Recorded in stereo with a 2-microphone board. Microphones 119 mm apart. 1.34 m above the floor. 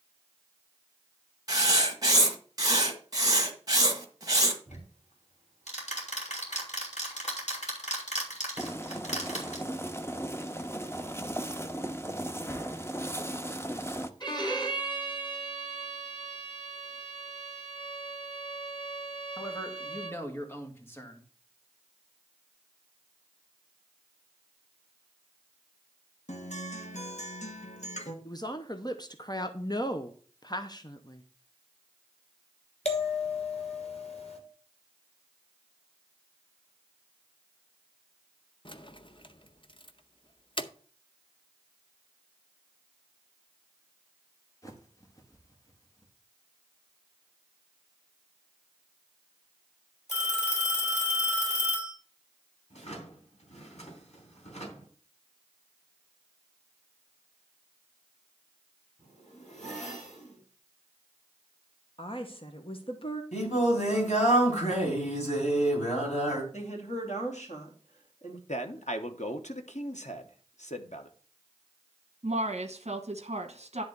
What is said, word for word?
However, you know your own concern. It was on her lips to cry out no passionately. I said it was the bird. People think I'm crazy, but on our... They had heard our shot, and... Then I will go to the King's Head, said Balin. Marius felt his heart stop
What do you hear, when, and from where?
1.5 s writing: 30° right (ahead or behind), 1.7 m
4.7 s ticking: 75° left (ahead or behind), 3 m
8.6 s boiling: 20° left (ahead or behind), 0.7 m
14.2 s a violin: 40° left (ahead or behind), 1.3 m
19.4 s a man speaking: 20° left (ahead or behind), 1.7 m
26.3 s a guitar: 75° left (ahead or behind), 1.3 m
28.2 s a woman speaking: 35° left (ahead or behind), 0.7 m
32.9 s a bell: 60° left (ahead or behind), 2 m
38.6 s keys jangling: 45° left (ahead or behind), 0.7 m
44.6 s a bird: 25° left (ahead or behind), 1.4 m
50.1 s a phone ringing: 80° left, 3.5 m
52.7 s a drawer: 65° left (ahead or behind), 3 m
59.0 s a zipper: 80° left, 4.5 m
62.0 s a woman speaking: 50° left (ahead or behind), 1.1 m
63.3 s singing: 70° left (ahead or behind), 3 m
66.5 s a woman speaking: 75° left (ahead or behind), 2.5 m
68.5 s a man speaking: 80° left, 1.1 m
72.2 s a woman speaking: 70° right (ahead or behind), 1.2 m